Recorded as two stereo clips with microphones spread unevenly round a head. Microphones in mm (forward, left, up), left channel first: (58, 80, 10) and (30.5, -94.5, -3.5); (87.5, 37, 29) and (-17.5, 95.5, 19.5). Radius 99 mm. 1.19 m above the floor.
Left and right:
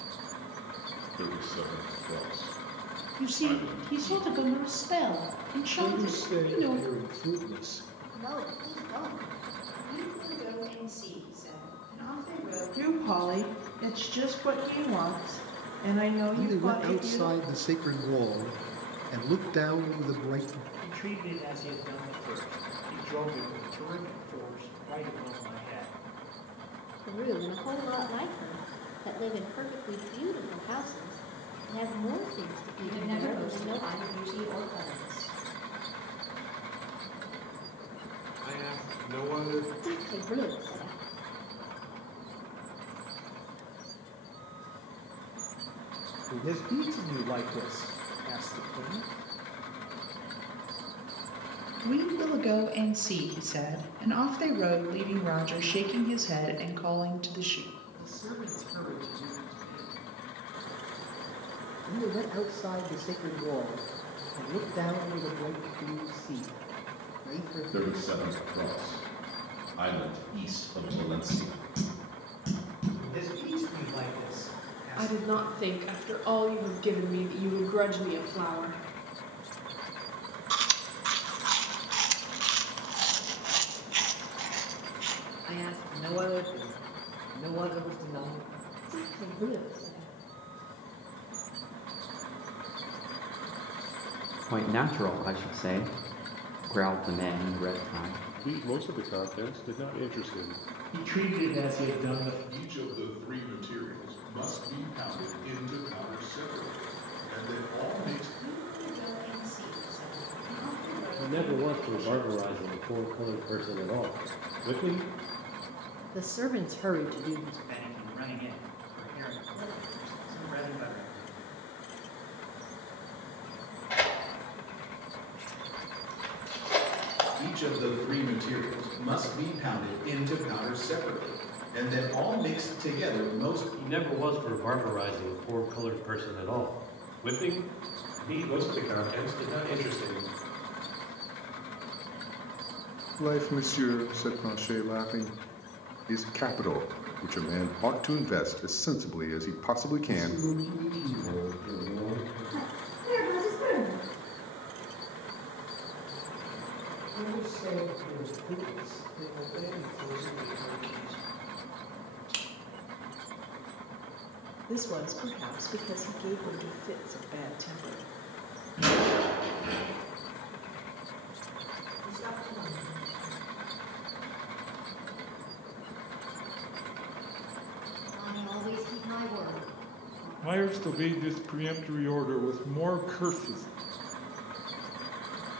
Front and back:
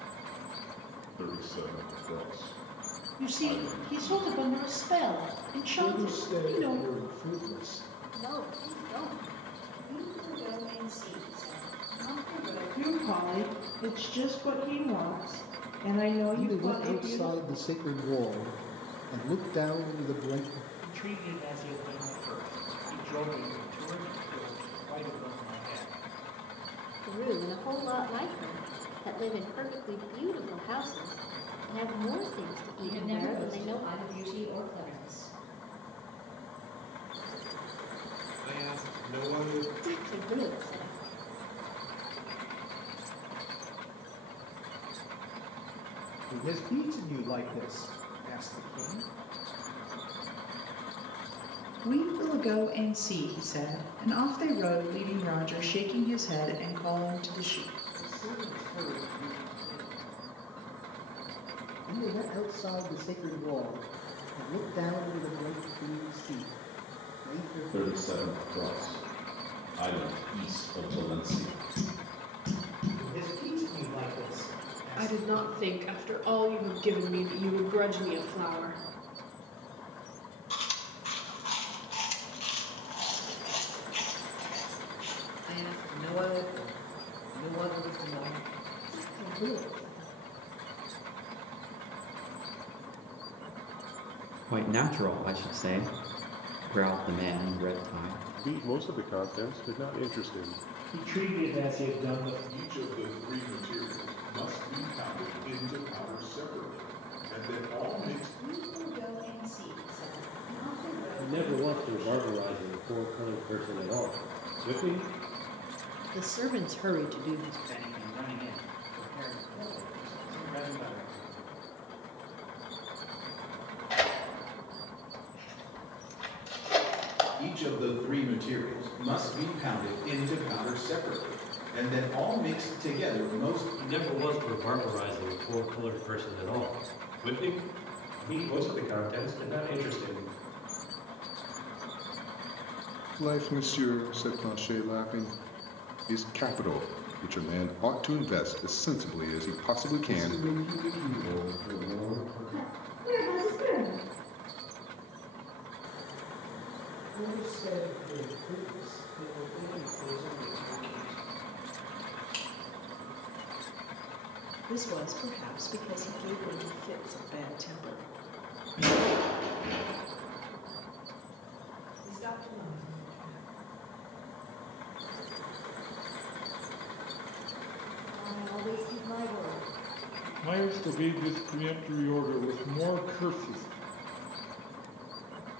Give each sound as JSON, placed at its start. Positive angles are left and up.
{"t": 1.2, "sound": "a man speaking", "azimuth_deg": -55, "distance_m": 1.8}
{"t": 3.2, "sound": "a woman speaking", "azimuth_deg": -160, "distance_m": 1.3}
{"t": 5.8, "sound": "a man speaking", "azimuth_deg": -80, "distance_m": 1.1}
{"t": 8.1, "sound": "a woman speaking", "azimuth_deg": -30, "distance_m": 1.9}
{"t": 9.8, "sound": "a woman speaking", "azimuth_deg": -155, "distance_m": 4.0}
{"t": 12.8, "sound": "a woman speaking", "azimuth_deg": -80, "distance_m": 0.8}
{"t": 16.4, "sound": "a man speaking", "azimuth_deg": -95, "distance_m": 0.7}
{"t": 20.8, "sound": "a man speaking", "azimuth_deg": -25, "distance_m": 1.9}
{"t": 27.1, "sound": "a woman speaking", "azimuth_deg": 20, "distance_m": 1.1}
{"t": 32.8, "sound": "a woman speaking", "azimuth_deg": -175, "distance_m": 2.5}
{"t": 38.4, "sound": "a man speaking", "azimuth_deg": 180, "distance_m": 1.0}
{"t": 39.8, "sound": "a woman speaking", "azimuth_deg": 175, "distance_m": 0.7}
{"t": 46.3, "sound": "a man speaking", "azimuth_deg": -30, "distance_m": 0.8}
{"t": 51.8, "sound": "a woman speaking", "azimuth_deg": -55, "distance_m": 1.2}
{"t": 58.0, "sound": "a woman speaking", "azimuth_deg": -100, "distance_m": 1.7}
{"t": 61.9, "sound": "a man speaking", "azimuth_deg": -5, "distance_m": 0.9}
{"t": 67.7, "sound": "a man speaking", "azimuth_deg": -95, "distance_m": 1.5}
{"t": 70.9, "sound": "tapping", "azimuth_deg": -165, "distance_m": 5.0}
{"t": 73.0, "sound": "a man speaking", "azimuth_deg": -135, "distance_m": 5.0}
{"t": 75.0, "sound": "a woman speaking", "azimuth_deg": -165, "distance_m": 1.0}
{"t": 80.5, "sound": "chewing", "azimuth_deg": -85, "distance_m": 0.6}
{"t": 85.5, "sound": "a man speaking", "azimuth_deg": -20, "distance_m": 1.2}
{"t": 88.9, "sound": "a woman speaking", "azimuth_deg": -50, "distance_m": 1.3}
{"t": 94.5, "sound": "a man speaking", "azimuth_deg": 165, "distance_m": 0.8}
{"t": 98.4, "sound": "a man speaking", "azimuth_deg": 25, "distance_m": 0.6}
{"t": 100.9, "sound": "a man speaking", "azimuth_deg": -140, "distance_m": 1.4}
{"t": 102.5, "sound": "a man speaking", "azimuth_deg": -130, "distance_m": 3.5}
{"t": 108.4, "sound": "a woman speaking", "azimuth_deg": -115, "distance_m": 2.5}
{"t": 111.2, "sound": "a man speaking", "azimuth_deg": -160, "distance_m": 0.6}
{"t": 116.1, "sound": "a woman speaking", "azimuth_deg": 180, "distance_m": 0.6}
{"t": 117.7, "sound": "a man speaking", "azimuth_deg": -115, "distance_m": 1.8}
{"t": 123.9, "sound": "tearing paper", "azimuth_deg": 0, "distance_m": 2.5}
{"t": 127.4, "sound": "a man speaking", "azimuth_deg": -125, "distance_m": 3.5}
{"t": 133.8, "sound": "a man speaking", "azimuth_deg": 0, "distance_m": 2.5}
{"t": 138.2, "sound": "a man speaking", "azimuth_deg": -65, "distance_m": 3.0}
{"t": 143.2, "sound": "a man speaking", "azimuth_deg": 5, "distance_m": 0.8}
{"t": 150.1, "sound": "a man speaking", "azimuth_deg": -150, "distance_m": 4.5}
{"t": 152.5, "sound": "a woman speaking", "azimuth_deg": -170, "distance_m": 4.5}
{"t": 157.1, "sound": "a man speaking", "azimuth_deg": -160, "distance_m": 4.5}
{"t": 159.3, "sound": "keys jangling", "azimuth_deg": -80, "distance_m": 1.2}
{"t": 164.7, "sound": "a woman speaking", "azimuth_deg": -25, "distance_m": 1.5}
{"t": 168.8, "sound": "a door slam", "azimuth_deg": -170, "distance_m": 4.5}
{"t": 172.0, "sound": "a woman speaking", "azimuth_deg": -175, "distance_m": 4.5}
{"t": 178.0, "sound": "a woman speaking", "azimuth_deg": -85, "distance_m": 1.5}
{"t": 180.4, "sound": "a man speaking", "azimuth_deg": -10, "distance_m": 0.8}